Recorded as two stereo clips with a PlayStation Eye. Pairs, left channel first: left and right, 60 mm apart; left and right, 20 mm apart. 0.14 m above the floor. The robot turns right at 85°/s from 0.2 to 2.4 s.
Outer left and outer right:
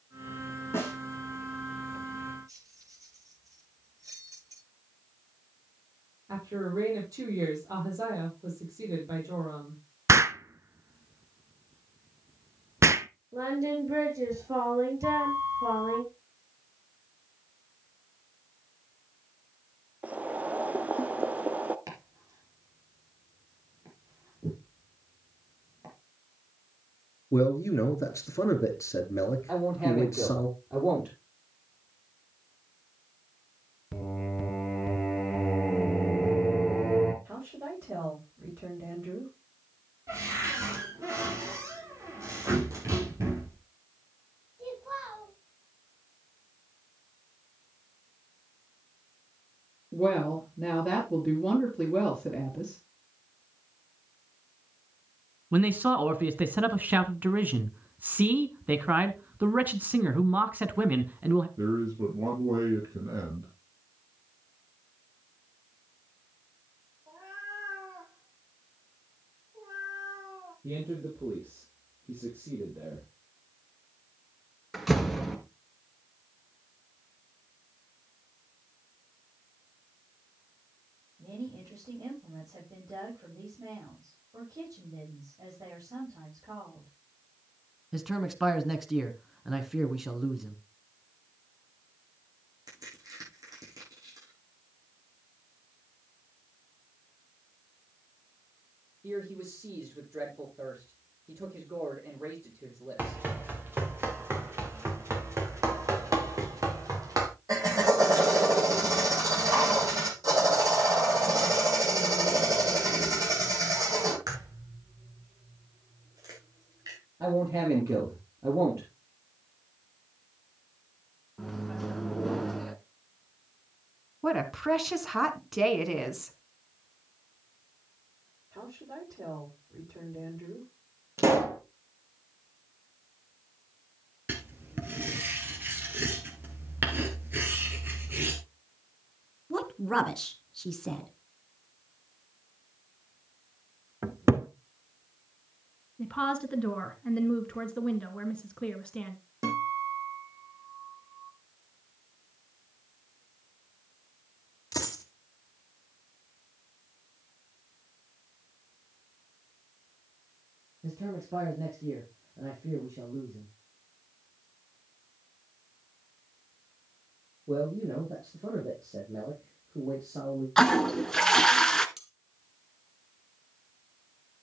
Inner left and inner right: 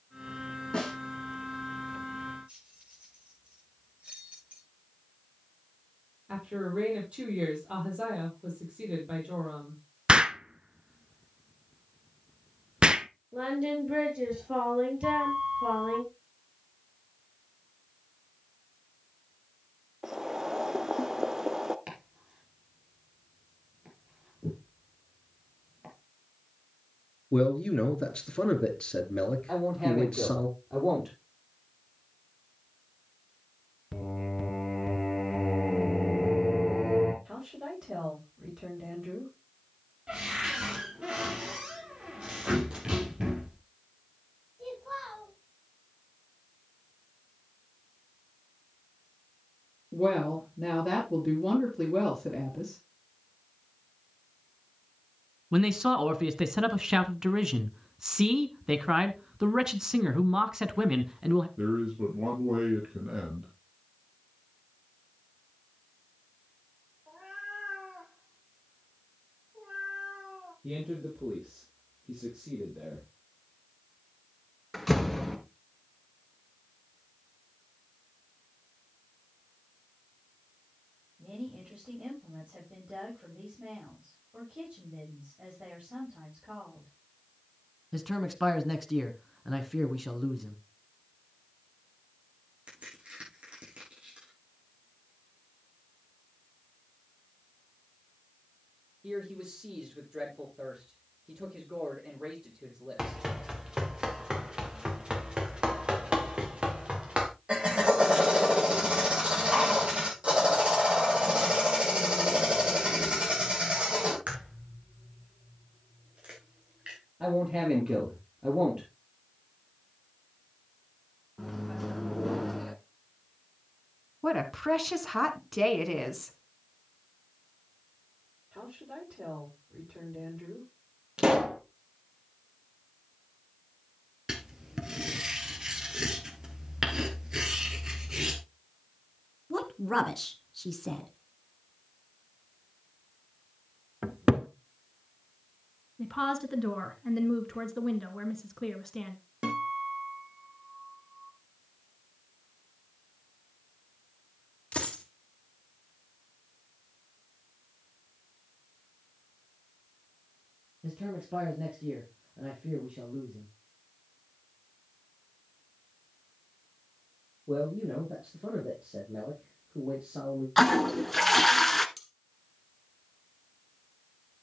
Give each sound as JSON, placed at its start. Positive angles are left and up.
{"t": 0.7, "sound": "a snare drum", "side_deg": 40, "distance_m": 6.5}
{"t": 2.5, "sound": "keys jangling", "side_deg": -65, "distance_m": 9.5}
{"t": 6.3, "sound": "a woman speaking", "side_deg": -70, "distance_m": 5.5}
{"t": 10.1, "sound": "an explosion", "side_deg": -50, "distance_m": 0.5}
{"t": 13.3, "sound": "singing", "side_deg": -60, "distance_m": 4.0}
{"t": 15.0, "sound": "a flute", "side_deg": -40, "distance_m": 5.5}
{"t": 20.0, "sound": "boiling", "side_deg": -25, "distance_m": 0.6}
{"t": 21.9, "sound": "chopping", "side_deg": -65, "distance_m": 4.0}
{"t": 27.3, "sound": "a man speaking", "side_deg": 55, "distance_m": 2.0}
{"t": 29.5, "sound": "a man speaking", "side_deg": -25, "distance_m": 6.5}
{"t": 33.9, "sound": "singing", "side_deg": 0, "distance_m": 1.8}
{"t": 37.2, "sound": "a woman speaking", "side_deg": -40, "distance_m": 8.0}
{"t": 40.1, "sound": "a cupboard door", "side_deg": -55, "distance_m": 5.5}
{"t": 44.6, "sound": "a child speaking", "side_deg": -15, "distance_m": 6.0}
{"t": 49.9, "sound": "a woman speaking", "side_deg": -10, "distance_m": 3.5}
{"t": 55.5, "sound": "a man speaking", "side_deg": -30, "distance_m": 1.1}
{"t": 61.6, "sound": "a man speaking", "side_deg": -65, "distance_m": 3.0}
{"t": 67.1, "sound": "a cat meowing", "side_deg": -65, "distance_m": 6.5}
{"t": 70.6, "sound": "a man speaking", "side_deg": -45, "distance_m": 3.5}
{"t": 74.7, "sound": "a door slam", "side_deg": -5, "distance_m": 2.0}
{"t": 81.2, "sound": "a woman speaking", "side_deg": -80, "distance_m": 8.0}
{"t": 87.9, "sound": "a man speaking", "side_deg": -5, "distance_m": 1.7}
{"t": 92.7, "sound": "a crack", "side_deg": -75, "distance_m": 7.0}
{"t": 99.0, "sound": "a man speaking", "side_deg": -55, "distance_m": 5.0}
{"t": 103.0, "sound": "running footsteps", "side_deg": -30, "distance_m": 3.5}
{"t": 107.5, "sound": "a drill", "side_deg": -65, "distance_m": 9.0}
{"t": 114.3, "sound": "a crack", "side_deg": -85, "distance_m": 4.0}
{"t": 117.2, "sound": "a man speaking", "side_deg": -55, "distance_m": 4.0}
{"t": 121.4, "sound": "a microwave", "side_deg": 0, "distance_m": 1.0}
{"t": 124.2, "sound": "a woman speaking", "side_deg": -5, "distance_m": 1.5}
{"t": 128.5, "sound": "a woman speaking", "side_deg": -70, "distance_m": 9.5}
{"t": 131.2, "sound": "a pop", "side_deg": -50, "distance_m": 2.5}
{"t": 134.3, "sound": "writing", "side_deg": -35, "distance_m": 1.8}
{"t": 139.5, "sound": "a woman speaking", "side_deg": 10, "distance_m": 1.6}
{"t": 144.0, "sound": "a cupboard door", "side_deg": -45, "distance_m": 0.7}
{"t": 146.0, "sound": "a woman speaking", "side_deg": 15, "distance_m": 1.9}
{"t": 149.4, "sound": "a guitar", "side_deg": -65, "distance_m": 3.0}
{"t": 154.7, "sound": "a dropped coin", "side_deg": 70, "distance_m": 2.0}
{"t": 160.8, "sound": "a man speaking", "side_deg": -60, "distance_m": 3.5}
{"t": 167.5, "sound": "a man speaking", "side_deg": -70, "distance_m": 4.0}
{"t": 170.6, "sound": "a toilet flushing", "side_deg": 10, "distance_m": 0.8}
{"t": 172.0, "sound": "cutlery clinking", "side_deg": -5, "distance_m": 1.8}